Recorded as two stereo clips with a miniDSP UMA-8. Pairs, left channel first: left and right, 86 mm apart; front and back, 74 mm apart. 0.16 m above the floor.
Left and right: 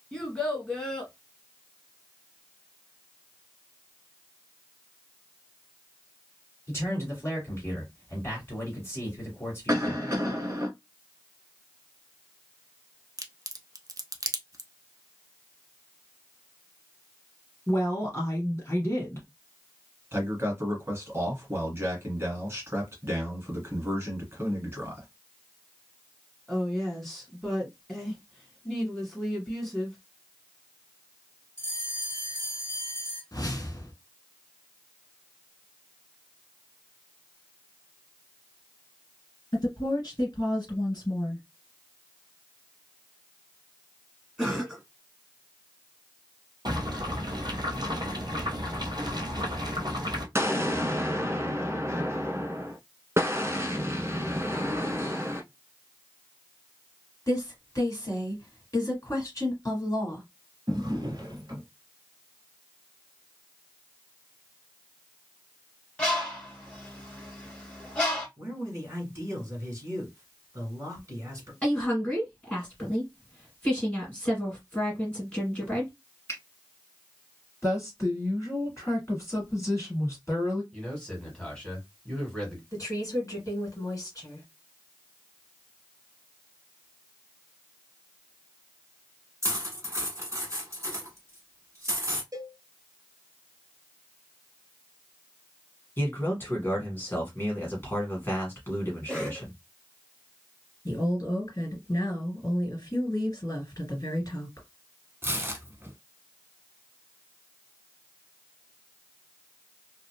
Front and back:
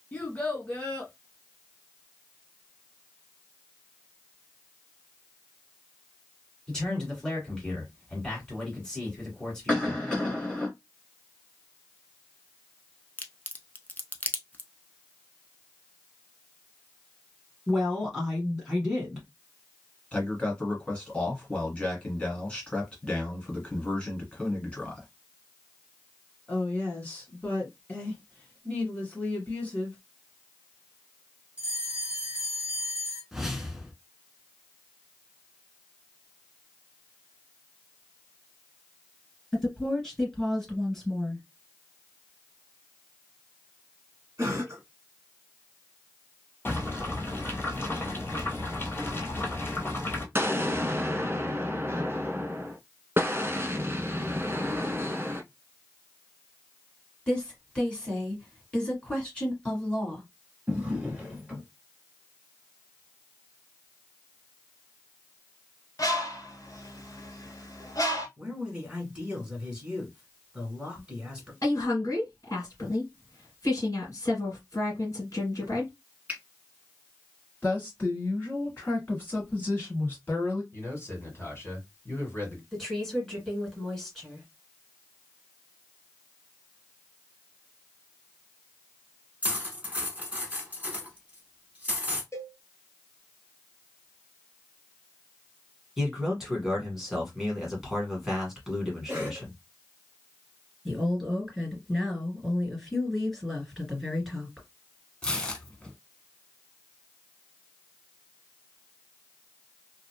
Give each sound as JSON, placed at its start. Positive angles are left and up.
{"t": 0.1, "sound": "a child speaking", "azimuth_deg": 25, "distance_m": 0.8}
{"t": 6.7, "sound": "a man speaking", "azimuth_deg": 70, "distance_m": 2.0}
{"t": 9.7, "sound": "a cough", "azimuth_deg": -75, "distance_m": 1.4}
{"t": 13.2, "sound": "a crack", "azimuth_deg": -65, "distance_m": 0.5}
{"t": 17.7, "sound": "a woman speaking", "azimuth_deg": 95, "distance_m": 1.1}
{"t": 20.1, "sound": "a man speaking", "azimuth_deg": -65, "distance_m": 1.4}
{"t": 26.5, "sound": "a woman speaking", "azimuth_deg": 5, "distance_m": 1.2}
{"t": 31.6, "sound": "a bell", "azimuth_deg": -120, "distance_m": 1.6}
{"t": 33.3, "sound": "a whoosh", "azimuth_deg": 95, "distance_m": 0.7}
{"t": 39.5, "sound": "a woman speaking", "azimuth_deg": 85, "distance_m": 1.9}
{"t": 44.4, "sound": "a cough", "azimuth_deg": -170, "distance_m": 2.0}
{"t": 46.6, "sound": "boiling", "azimuth_deg": -60, "distance_m": 0.9}
{"t": 50.4, "sound": "an explosion", "azimuth_deg": -135, "distance_m": 0.6}
{"t": 57.3, "sound": "a woman speaking", "azimuth_deg": 65, "distance_m": 2.0}
{"t": 60.7, "sound": "a drawer", "azimuth_deg": -115, "distance_m": 1.2}
{"t": 66.0, "sound": "a bird", "azimuth_deg": 20, "distance_m": 1.3}
{"t": 68.4, "sound": "a man speaking", "azimuth_deg": -110, "distance_m": 1.5}
{"t": 71.6, "sound": "a woman speaking", "azimuth_deg": 15, "distance_m": 1.9}
{"t": 76.3, "sound": "a finger snap", "azimuth_deg": 120, "distance_m": 1.6}
{"t": 77.6, "sound": "a woman speaking", "azimuth_deg": 55, "distance_m": 2.0}
{"t": 80.7, "sound": "a man speaking", "azimuth_deg": 15, "distance_m": 2.0}
{"t": 82.7, "sound": "a woman speaking", "azimuth_deg": 80, "distance_m": 1.9}
{"t": 89.4, "sound": "cutlery clinking", "azimuth_deg": -120, "distance_m": 1.1}
{"t": 92.3, "sound": "a cowbell", "azimuth_deg": -50, "distance_m": 0.6}
{"t": 96.0, "sound": "a man speaking", "azimuth_deg": 100, "distance_m": 1.4}
{"t": 99.1, "sound": "a cough", "azimuth_deg": 155, "distance_m": 1.5}
{"t": 100.8, "sound": "a woman speaking", "azimuth_deg": 85, "distance_m": 2.0}
{"t": 105.2, "sound": "tearing paper", "azimuth_deg": -65, "distance_m": 0.6}